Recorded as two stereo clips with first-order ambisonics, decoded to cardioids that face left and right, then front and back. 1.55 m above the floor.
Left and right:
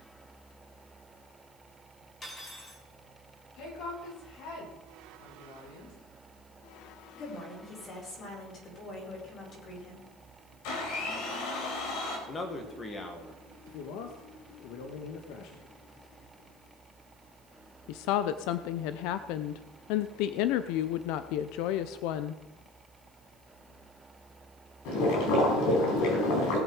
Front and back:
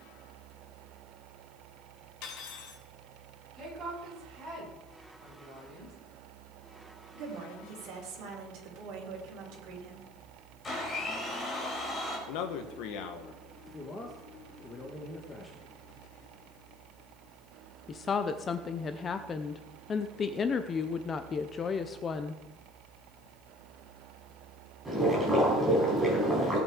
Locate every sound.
2.2 s cutlery clinking: 20° left, 3.5 m
3.6 s a woman speaking: 110° left, 9 m
7.1 s a woman speaking: 145° left, 5 m
10.6 s a blender: 75° left, 4.5 m
12.3 s a man speaking: 20° left, 1.9 m
13.7 s a man speaking: 75° left, 1.4 m
17.9 s a woman speaking: 65° left, 0.6 m
24.9 s boiling: 95° left, 5.5 m